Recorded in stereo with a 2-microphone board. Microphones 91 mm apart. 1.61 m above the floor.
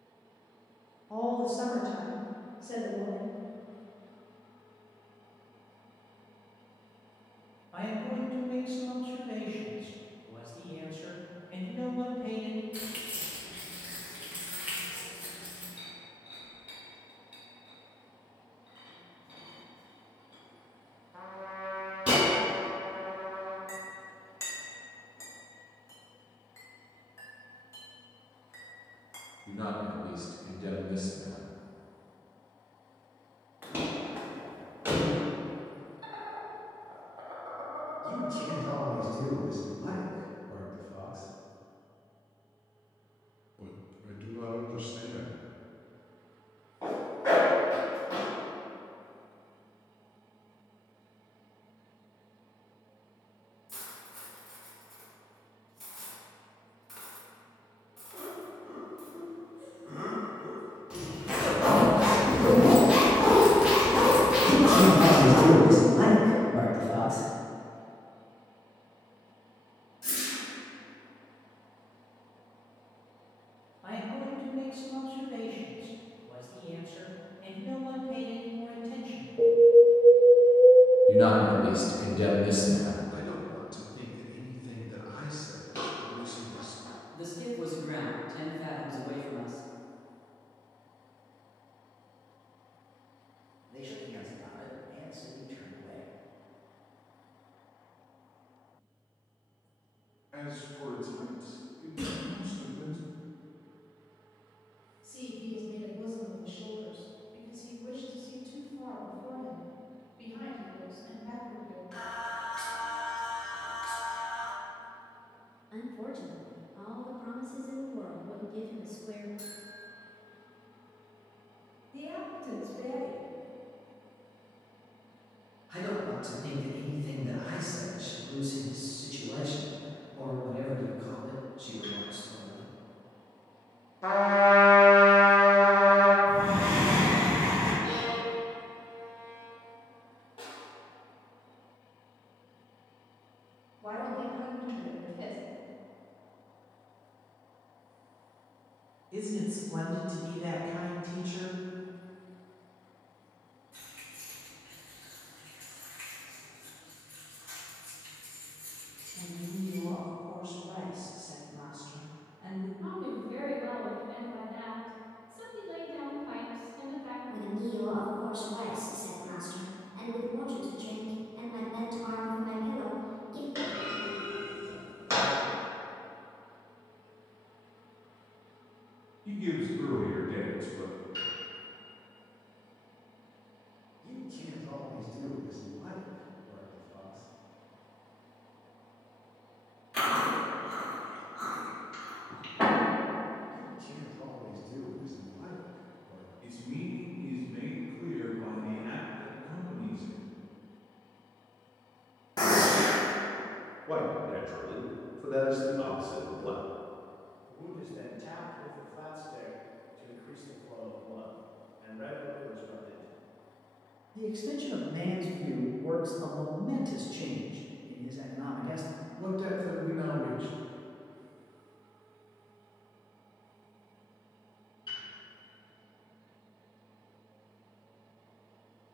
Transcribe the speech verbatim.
All the summertime, said the woman. I am going to make some observations, was the answer, and no one paid any. Do not, at least, condemn this man. You can't always do as you like, barked the fox. But I do not understand. Do not, at least, condemn this man. I don't want to think that anything that I said was useless. The skiff was aground, ten fathoms away from us. They shook hands about it, and Sidney turned away. As for its height, it must have been. See, he has made a bosom of the shoulders, because he wished to see too far before him. Behind he goes, and backward goes. Unfortunately, all the promises in the world wouldn't give him a square. The Appleton's ready. I don't want to think that anything that I said should lose his situation, or whatever you call it, she remarked slowly. Why don't we come to the pheasant? Isn't it splendid to be that kind, teacher? And you are, of course, right, said Master. And I'll do very well with men by that. Somebody lay down pipes in the back. When you are, of course, right, said Master. And with water to drink, and my bent arm for my pillow. He gives earlier dates, but you can't always do as you like, barked the fox. You can't always do as you like. Its meaning is made clear by the act that accompanies it. Quite naturally, for that is the opposite of blood. The wound is then tapped with a flat stick to increase the flow of blood, and red liquor is rubbed into it. The extension of man's view works a momentous change in his economic estimate. What depth have we now reached?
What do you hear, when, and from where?
1.1 s a woman speaking: 5° left (ahead or behind), 0.6 m; by 3.3 s 55° left (ahead or behind), 1.6 m
7.7 s a man speaking: 15° left (ahead or behind), 0.8 m
12.7 s keys jangling: 20° right (ahead or behind), 0.6 m
15.8 s breaking glass: 10° right (ahead or behind), 1.9 m
21.1 s a trumpet: 15° right (ahead or behind), 0.6 m
23.7 s a clink: 30° left (ahead or behind), 0.6 m
29.5 s a man speaking: 55° left (ahead or behind), 0.6 m
33.6 s a door slam: 25° right (ahead or behind), 0.5 m
36.0 s laughter: 50° right (ahead or behind), 0.6 m
38.0 s a man speaking: 45° left (ahead or behind), 1.3 m
43.6 s a man speaking: 15° right (ahead or behind), 0.6 m
46.8 s a zipper: 35° left (ahead or behind), 1.8 m
53.7 s cutlery clinking: centre (ahead or behind), 0.7 m
58.1 s laughter: 20° right (ahead or behind), 0.9 m
60.9 s a zipper: 10° right (ahead or behind), 0.6 m
64.4 s a man speaking: 5° right (ahead or behind), 1.6 m
70.0 s a whoosh: centre (ahead or behind), 2.0 m
73.8 s a man speaking: 15° left (ahead or behind), 1.0 m
79.4 s an alarm: 20° left (ahead or behind), 1.5 m
81.1 s a man speaking: 80° left, 0.6 m
83.1 s a man speaking: 55° left (ahead or behind), 0.6 m
85.8 s running footsteps: 20° left (ahead or behind), 1.7 m; by 87.0 s 15° left (ahead or behind), 1.8 m
87.1 s a man speaking: 45° left (ahead or behind), 0.8 m
93.7 s a man speaking: 15° right (ahead or behind), 1.4 m
100.3 s a man speaking: 15° left (ahead or behind), 1.2 m
102.0 s a splash: 5° right (ahead or behind), 1.3 m
105.0 s a woman speaking: 10° left (ahead or behind), 1.6 m
111.9 s singing: 5° left (ahead or behind), 0.7 m
115.7 s a woman speaking: 10° left (ahead or behind), 0.5 m
119.4 s a buzzer: 50° right (ahead or behind), 1.5 m
121.9 s a woman speaking: 30° right (ahead or behind), 0.9 m
125.7 s a man speaking: 10° right (ahead or behind), 1.3 m
131.8 s a piano: 55° left (ahead or behind), 1.7 m
134.0 s a trumpet: 30° left (ahead or behind), 0.5 m
136.3 s breathing: 25° right (ahead or behind), 1.2 m
137.8 s a violin: 35° right (ahead or behind), 1.2 m
140.4 s a snare drum: 80° left, 0.6 m
143.8 s a woman speaking: 65° right (ahead or behind), 1.2 m
149.1 s a woman speaking: 25° right (ahead or behind), 1.0 m
153.7 s keys jangling: 25° right (ahead or behind), 0.9 m
159.2 s a woman speaking: 50° right (ahead or behind), 0.6 m
162.8 s a woman speaking: 70° right (ahead or behind), 1.2 m
167.3 s a woman speaking: 50° right (ahead or behind), 0.8 m
173.6 s a clunk: 35° right (ahead or behind), 1.1 m
179.2 s a man speaking: 15° left (ahead or behind), 1.4 m
181.1 s a piano: 45° left (ahead or behind), 1.1 m
184.0 s a man speaking: 5° right (ahead or behind), 0.7 m
189.9 s chewing: 5° left (ahead or behind), 1.4 m
193.5 s a man speaking: 10° right (ahead or behind), 0.7 m
196.4 s a man speaking: 20° right (ahead or behind), 1.0 m
202.4 s a gunshot: 50° left (ahead or behind), 0.8 m
203.9 s a man speaking: 10° right (ahead or behind), 0.7 m
207.5 s a man speaking: 30° left (ahead or behind), 1.5 m
214.2 s a man speaking: 55° right (ahead or behind), 0.6 m
219.2 s a man speaking: 65° right (ahead or behind), 0.8 m
224.9 s a piano: 55° left (ahead or behind), 1.6 m